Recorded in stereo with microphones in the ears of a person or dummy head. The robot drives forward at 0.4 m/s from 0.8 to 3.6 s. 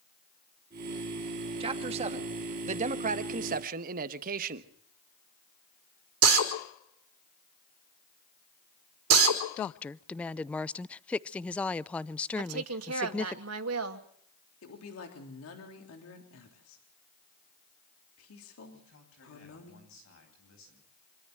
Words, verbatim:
Chapter seven, The Democratic Conception in Education. Doctor, demanded Marston, fixing his eye upon him sternly. I've taken care of that in my will. It will be like a nunnery under an abbess. Peaceful, harmonious.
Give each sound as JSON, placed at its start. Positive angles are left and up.
{"t": 1.6, "sound": "a man speaking", "side_deg": -35, "distance_m": 2.0}
{"t": 6.2, "sound": "a drill", "side_deg": -85, "distance_m": 3.5}
{"t": 9.6, "sound": "a woman speaking", "side_deg": 10, "distance_m": 0.6}
{"t": 12.4, "sound": "a woman speaking", "side_deg": -85, "distance_m": 2.5}
{"t": 14.6, "sound": "a woman speaking", "side_deg": 80, "distance_m": 3.5}
{"t": 18.7, "sound": "a man speaking", "side_deg": 70, "distance_m": 10.0}